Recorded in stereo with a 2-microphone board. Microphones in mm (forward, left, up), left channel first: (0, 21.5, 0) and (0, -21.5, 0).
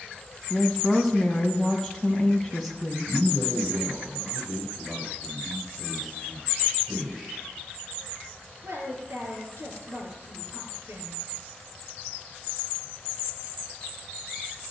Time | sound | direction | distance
0.5 | a woman speaking | centre (ahead or behind) | 1.4 m
3.0 | a man speaking | centre (ahead or behind) | 7 m
8.6 | a woman speaking | 50° right (ahead or behind) | 4.5 m